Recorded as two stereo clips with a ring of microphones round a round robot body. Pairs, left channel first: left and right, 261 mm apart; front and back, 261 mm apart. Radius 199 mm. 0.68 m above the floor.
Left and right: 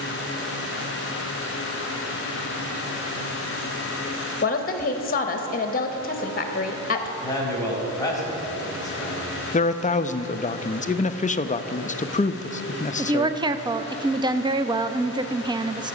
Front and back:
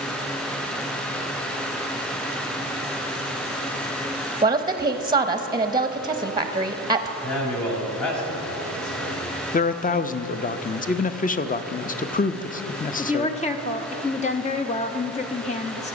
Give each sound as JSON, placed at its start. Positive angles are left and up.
{"t": 4.4, "sound": "a woman speaking", "azimuth_deg": 115, "distance_m": 0.8}
{"t": 7.2, "sound": "a man speaking", "azimuth_deg": 15, "distance_m": 4.0}
{"t": 9.5, "sound": "a man speaking", "azimuth_deg": 40, "distance_m": 0.6}
{"t": 13.0, "sound": "a woman speaking", "azimuth_deg": -30, "distance_m": 0.7}